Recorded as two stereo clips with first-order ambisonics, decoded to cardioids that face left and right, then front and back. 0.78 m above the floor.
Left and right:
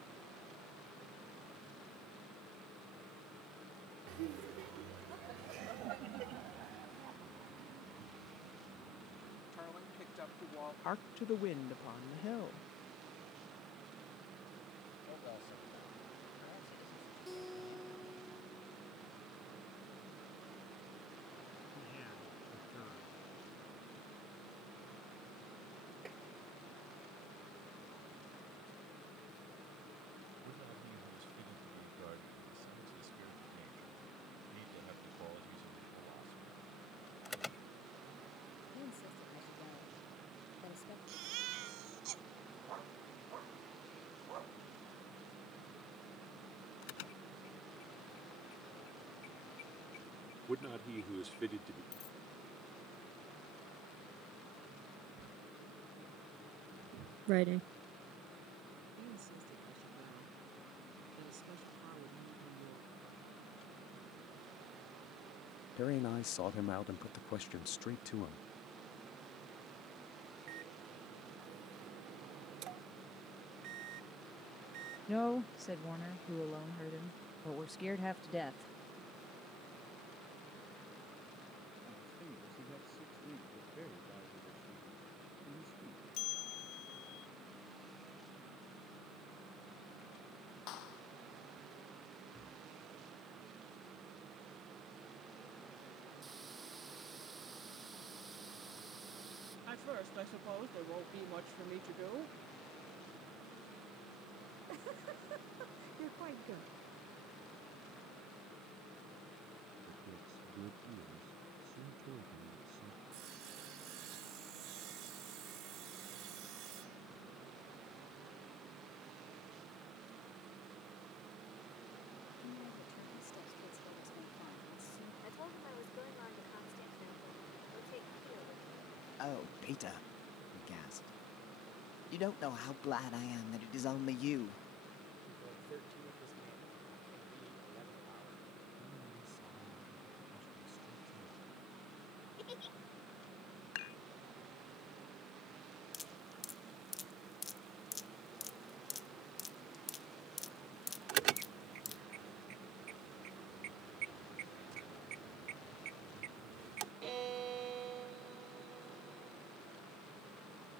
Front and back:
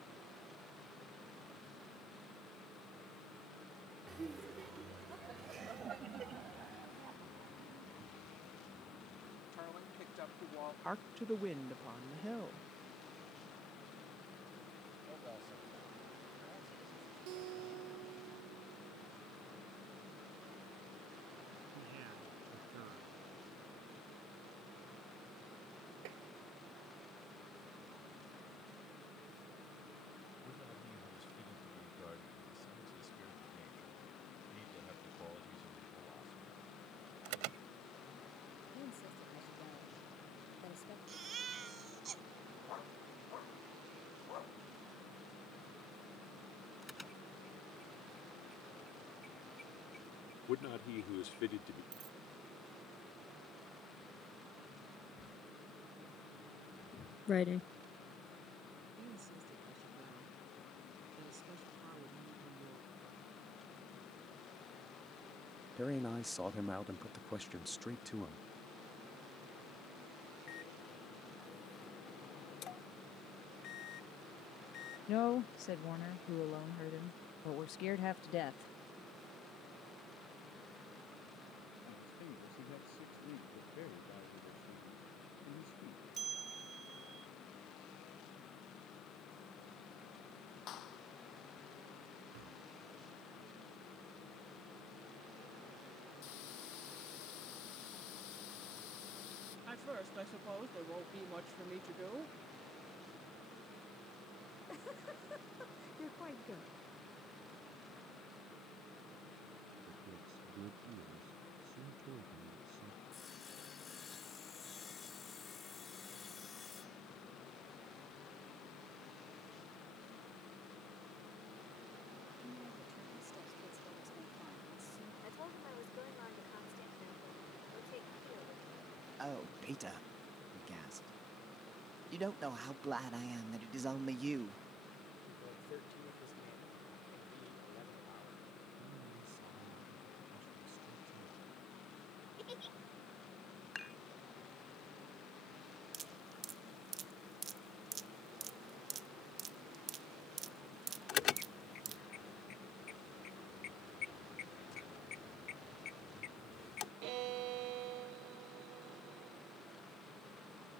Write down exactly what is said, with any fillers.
Tarling picked up the wall, harked to the wind upon the hill. Would not he who is fitted to be... Writing. Harry and I sought him out and put the question straight to him. No, said Warner, who alone heard him, but we're scared half to death. At first, I suppose there won't be much for me to do. You're quite good. Its good ears soon told me something. You know the turning steps kids told us about farms. I told him I was going on to Constantinople. We'll take Peter with me. Oh, Peter, he gasped. You don't know how glad I am that it is only you.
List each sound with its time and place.
4.1 s laughter: 105° right; by 9.4 s 125° right
9.5 s a woman speaking: 25° left
10.8 s a woman speaking: 95° left
15.1 s a man speaking: 85° left
17.3 s a guitar: straight behind
21.7 s a man speaking: 165° left
26.1 s tapping: 165° right
30.4 s a man speaking: 75° right
37.2 s an alarm: 175° left
38.7 s a woman speaking: 40° left
41.1 s a baby crying: 115° right
42.7 s a dog barking: 40° right
46.8 s an alarm: 85° left
50.5 s a man speaking: 10° right
51.9 s a dropped coin: 135° left
55.2 s writing: 65° right
59.0 s a woman speaking: 120° right
65.8 s a man speaking: 85° left
70.5 s a microwave: 50° right
75.1 s a woman speaking: 5° left
81.8 s a man speaking: 5° right
86.1 s a bell: 115° left
90.7 s a clap: 50° left
92.3 s tapping: 175° right
96.2 s frying: 15° right
99.7 s a woman speaking: 105° right
104.4 s a giggle: 80° right
109.9 s a man speaking: 130° right
113.1 s sawing: 70° right
122.4 s a woman speaking: 90° left
125.2 s a woman speaking: 45° left
129.2 s a man speaking: 105° left
135.3 s a man speaking: 35° right
138.8 s a man speaking: 170° right
142.4 s a giggle: 50° left
143.8 s dishes clattering: 80° left
145.9 s dripping: 150° left
151.1 s an alarm: 55° right
157.0 s a violin: 145° right